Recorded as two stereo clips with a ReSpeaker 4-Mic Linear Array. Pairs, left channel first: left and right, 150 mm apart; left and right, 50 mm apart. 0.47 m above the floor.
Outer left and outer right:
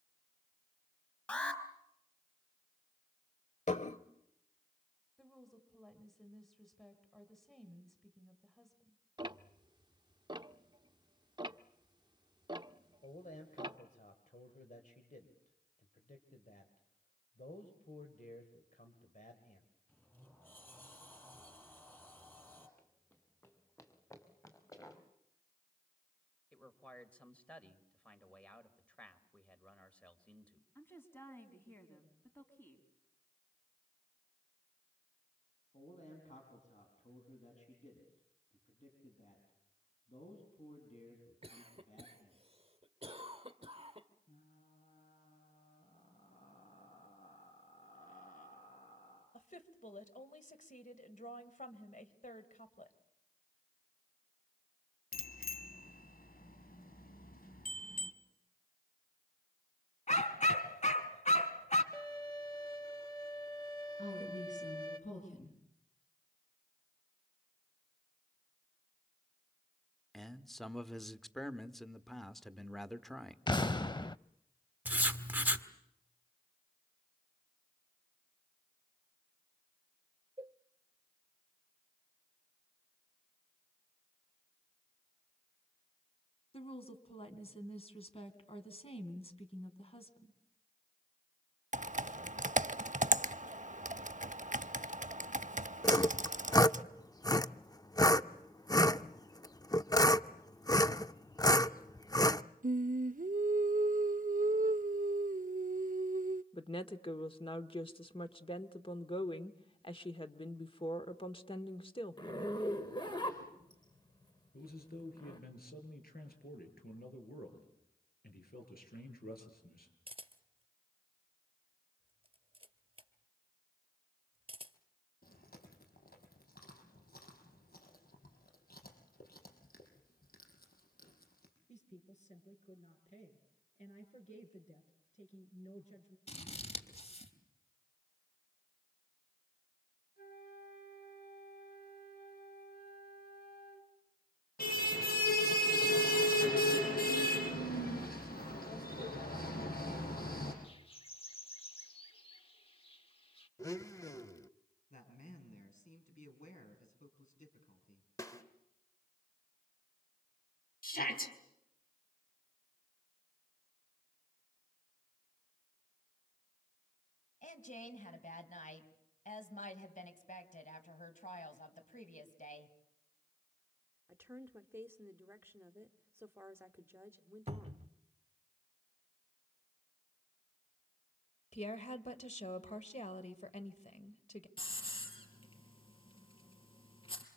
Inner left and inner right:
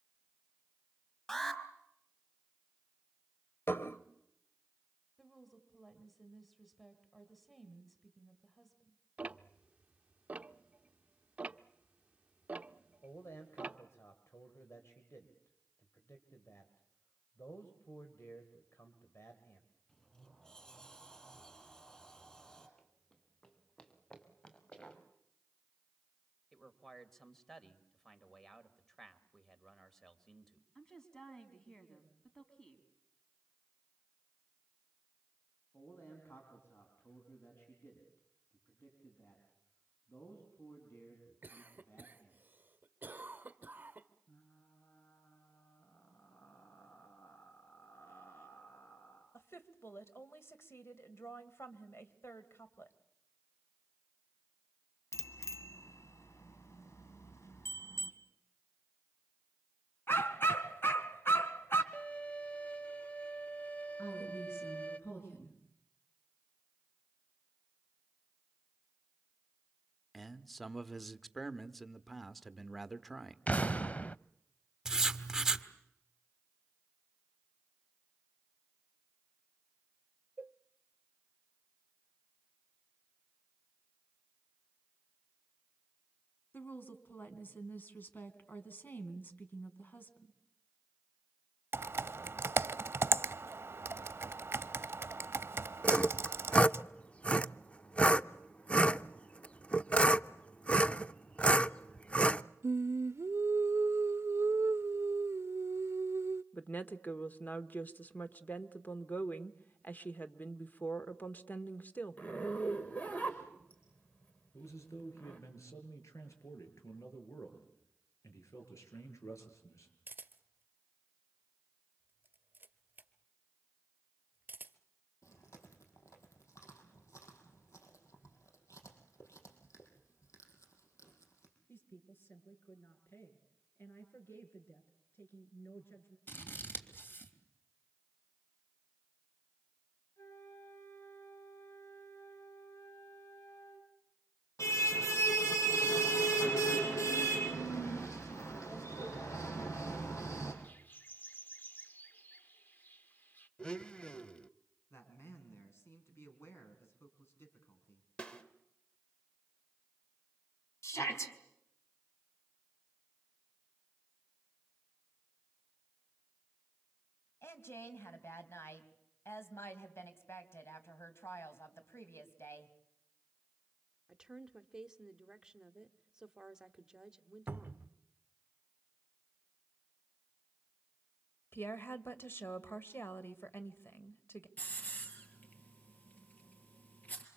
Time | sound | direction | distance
1.3 | an alarm | 10° left (ahead or behind) | 4 m
3.7 | dishes clattering | 50° left (ahead or behind) | 1.1 m
5.2 | a woman speaking | 5° left (ahead or behind) | 2 m
9.2 | ticking | 30° right (ahead or behind) | 0.7 m
13.0 | a man speaking | 60° left (ahead or behind) | 2.5 m
19.9 | a sliding door | 15° left (ahead or behind) | 4.5 m
22.8 | running footsteps | 15° left (ahead or behind) | 4.5 m
26.5 | a man speaking | 10° left (ahead or behind) | 2.5 m
30.8 | a woman speaking | 15° left (ahead or behind) | 4.5 m
35.7 | a man speaking | 50° left (ahead or behind) | 5.5 m
41.4 | a cough | 40° right (ahead or behind) | 1.3 m
44.3 | frying | 60° left (ahead or behind) | 6 m
49.3 | a woman speaking | 55° left (ahead or behind) | 2.5 m
55.1 | a bicycle bell | 70° left (ahead or behind) | 2.5 m
60.1 | a dog barking | 50° left (ahead or behind) | 2 m
61.9 | a violin | 25° left (ahead or behind) | 1.6 m
64.0 | a woman speaking | 55° left (ahead or behind) | 8 m
70.1 | a man speaking | centre (ahead or behind) | 1.1 m
73.5 | an explosion | 30° left (ahead or behind) | 0.5 m
74.8 | writing | 10° right (ahead or behind) | 1.6 m
80.4 | a cowbell | 35° right (ahead or behind) | 0.7 m
86.5 | a woman speaking | 40° left (ahead or behind) | 3.5 m
91.7 | typing on a keyboard | 55° right (ahead or behind) | 0.6 m
95.8 | sawing | 25° left (ahead or behind) | 0.6 m
102.6 | singing | 60° right (ahead or behind) | 0.6 m
106.5 | a woman speaking | 35° left (ahead or behind) | 1.5 m
112.2 | a zipper | 30° left (ahead or behind) | 6 m
114.5 | a man speaking | 80° left | 7 m
120.1 | a camera shutter | 40° right (ahead or behind) | 1.5 m
125.2 | chewing | 75° left (ahead or behind) | 5 m
131.7 | a woman speaking | 45° left (ahead or behind) | 7 m
136.3 | scissors | 45° left (ahead or behind) | 3 m
140.2 | a flute | 80° left | 7.5 m
144.6 | a car horn | 80° left | 8 m
150.6 | a bird | 40° left (ahead or behind) | 1.2 m
153.6 | a blender | 20° left (ahead or behind) | 0.8 m
154.9 | a man speaking | 55° left (ahead or behind) | 5.5 m
158.2 | a snare drum | 20° left (ahead or behind) | 2.5 m
160.8 | a shout | 70° left (ahead or behind) | 4 m
167.4 | a woman speaking | 55° left (ahead or behind) | 3 m
174.1 | a woman speaking | 15° right (ahead or behind) | 1.3 m
177.5 | a cupboard door | 45° right (ahead or behind) | 1.2 m
181.5 | a woman speaking | 50° left (ahead or behind) | 1.9 m
184.6 | a hiss | 30° left (ahead or behind) | 5 m